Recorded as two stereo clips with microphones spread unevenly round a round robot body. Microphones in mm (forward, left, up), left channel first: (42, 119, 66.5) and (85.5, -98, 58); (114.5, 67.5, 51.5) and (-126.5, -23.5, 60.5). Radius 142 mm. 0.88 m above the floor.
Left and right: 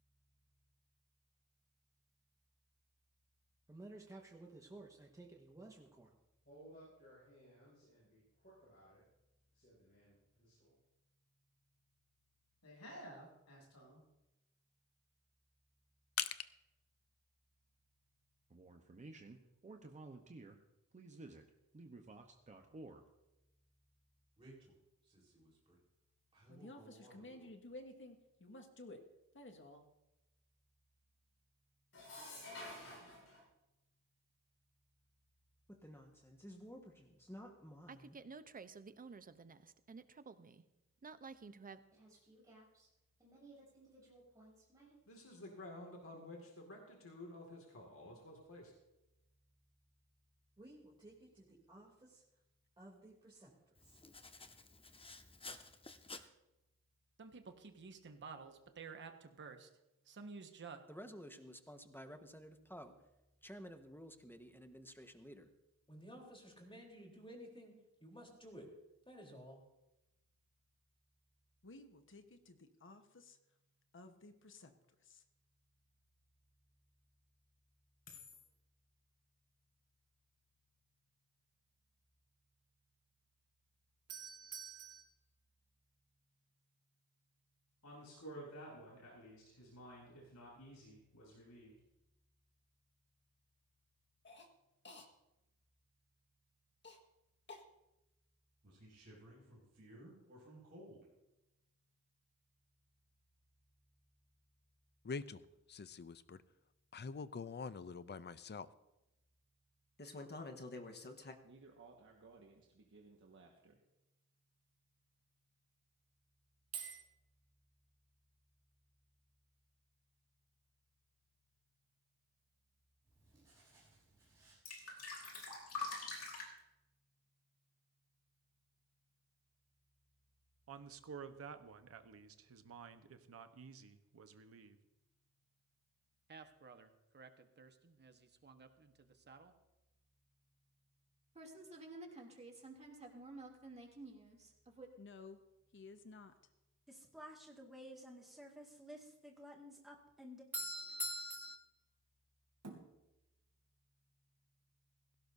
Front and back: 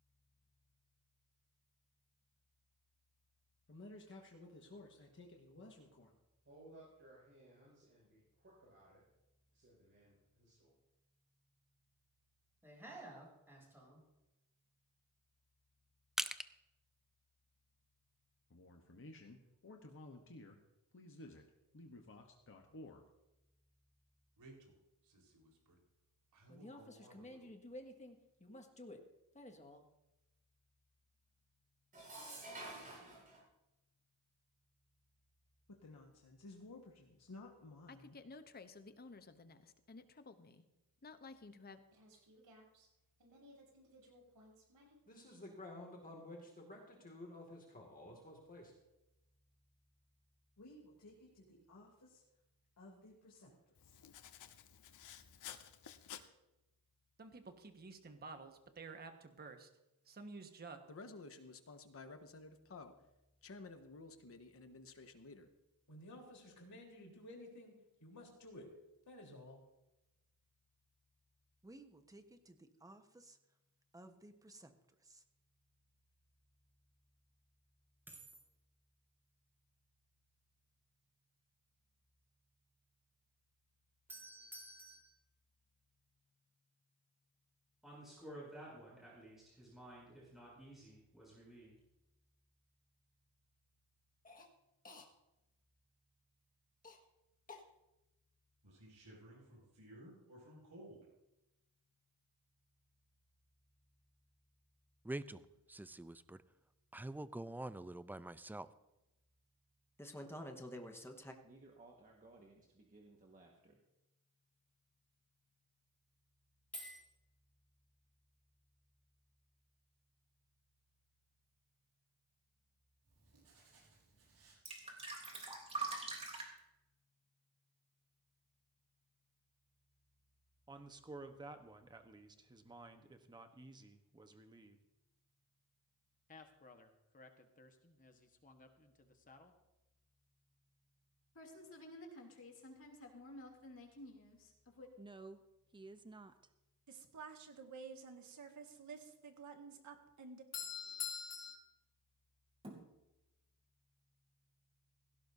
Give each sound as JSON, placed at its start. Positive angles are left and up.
{"t": 3.7, "sound": "a man speaking", "azimuth_deg": -5, "distance_m": 1.4}
{"t": 6.5, "sound": "a man speaking", "azimuth_deg": 155, "distance_m": 6.0}
{"t": 12.6, "sound": "a man speaking", "azimuth_deg": 120, "distance_m": 8.0}
{"t": 16.2, "sound": "crushing", "azimuth_deg": 110, "distance_m": 0.6}
{"t": 18.5, "sound": "a man speaking", "azimuth_deg": -20, "distance_m": 1.0}
{"t": 24.4, "sound": "a man speaking", "azimuth_deg": -150, "distance_m": 4.5}
{"t": 26.5, "sound": "a man speaking", "azimuth_deg": 80, "distance_m": 1.8}
{"t": 31.9, "sound": "dishes clattering", "azimuth_deg": 140, "distance_m": 8.0}
{"t": 35.7, "sound": "a woman speaking", "azimuth_deg": 20, "distance_m": 1.5}
{"t": 37.9, "sound": "a woman speaking", "azimuth_deg": -30, "distance_m": 0.8}
{"t": 41.9, "sound": "a woman speaking", "azimuth_deg": -155, "distance_m": 7.5}
{"t": 45.1, "sound": "a man speaking", "azimuth_deg": 80, "distance_m": 2.5}
{"t": 50.6, "sound": "a woman speaking", "azimuth_deg": -10, "distance_m": 3.0}
{"t": 53.8, "sound": "writing", "azimuth_deg": 35, "distance_m": 0.9}
{"t": 57.2, "sound": "a man speaking", "azimuth_deg": -105, "distance_m": 1.4}
{"t": 60.9, "sound": "a man speaking", "azimuth_deg": 20, "distance_m": 1.3}
{"t": 65.9, "sound": "a man speaking", "azimuth_deg": 35, "distance_m": 4.0}
{"t": 71.6, "sound": "a woman speaking", "azimuth_deg": 125, "distance_m": 1.2}
{"t": 78.1, "sound": "a dropped coin", "azimuth_deg": 120, "distance_m": 3.0}
{"t": 84.1, "sound": "a doorbell", "azimuth_deg": -75, "distance_m": 2.5}
{"t": 87.8, "sound": "a man speaking", "azimuth_deg": 110, "distance_m": 8.0}
{"t": 94.2, "sound": "a cough", "azimuth_deg": 75, "distance_m": 1.7}
{"t": 98.6, "sound": "a man speaking", "azimuth_deg": -130, "distance_m": 8.5}
{"t": 105.0, "sound": "a man speaking", "azimuth_deg": 115, "distance_m": 0.5}
{"t": 110.0, "sound": "a man speaking", "azimuth_deg": 95, "distance_m": 1.2}
{"t": 111.4, "sound": "a man speaking", "azimuth_deg": -100, "distance_m": 1.5}
{"t": 116.7, "sound": "a bell", "azimuth_deg": -65, "distance_m": 1.9}
{"t": 123.0, "sound": "writing", "azimuth_deg": -155, "distance_m": 7.0}
{"t": 124.7, "sound": "dripping", "azimuth_deg": 135, "distance_m": 3.5}
{"t": 130.7, "sound": "a man speaking", "azimuth_deg": -85, "distance_m": 1.1}
{"t": 136.3, "sound": "a man speaking", "azimuth_deg": -40, "distance_m": 1.4}
{"t": 141.3, "sound": "a woman speaking", "azimuth_deg": -20, "distance_m": 3.0}
{"t": 145.0, "sound": "a woman speaking", "azimuth_deg": 130, "distance_m": 0.7}
{"t": 146.9, "sound": "a woman speaking", "azimuth_deg": -165, "distance_m": 1.9}
{"t": 150.5, "sound": "a doorbell", "azimuth_deg": 5, "distance_m": 2.0}
{"t": 152.6, "sound": "a thud", "azimuth_deg": -90, "distance_m": 3.0}